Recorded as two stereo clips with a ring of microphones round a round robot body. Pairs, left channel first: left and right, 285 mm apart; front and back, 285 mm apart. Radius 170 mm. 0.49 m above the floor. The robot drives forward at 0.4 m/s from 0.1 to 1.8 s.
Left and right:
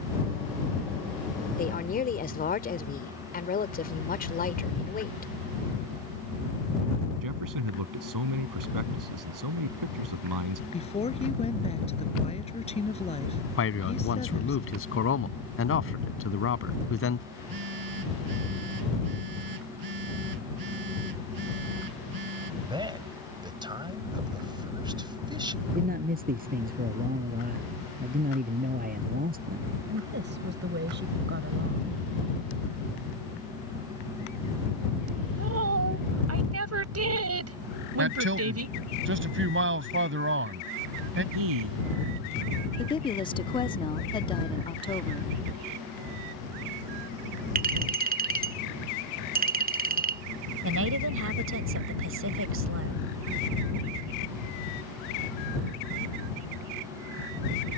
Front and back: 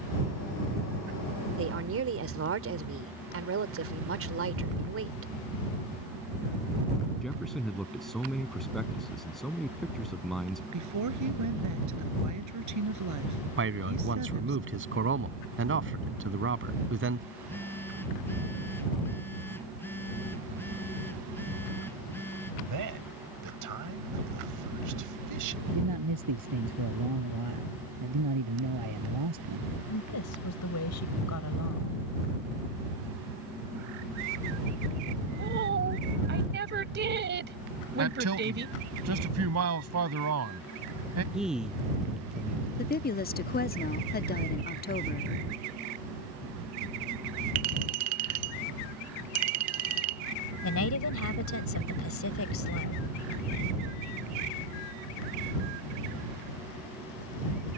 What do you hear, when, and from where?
1.6 s a woman speaking: 145° left
7.2 s a man speaking: 90° right
10.7 s a woman speaking: 160° left
13.6 s a man speaking: 135° left
17.3 s a phone buzzing: 85° right
22.6 s a man speaking: 165° right
25.7 s a man speaking: 150° right
29.9 s a woman speaking: 35° right
35.4 s a woman speaking: 125° right
38.0 s a man speaking: 140° right
41.3 s a man speaking: 90° right
42.8 s a woman speaking: 30° left
47.5 s a clink: 150° right
50.6 s a woman speaking: 45° right